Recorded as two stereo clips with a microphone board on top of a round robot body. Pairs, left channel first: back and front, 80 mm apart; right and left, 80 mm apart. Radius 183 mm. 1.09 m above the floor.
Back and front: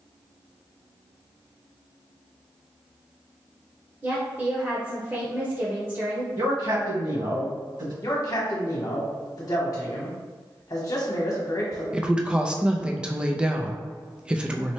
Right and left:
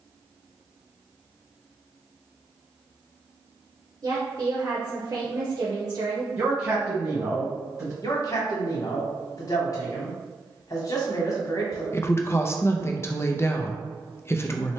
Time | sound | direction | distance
4.0 | a woman speaking | 50° left | 1.0 m
6.4 | a man speaking | 20° left | 1.8 m
8.0 | a man speaking | 135° right | 1.1 m
11.9 | a woman speaking | 70° right | 0.6 m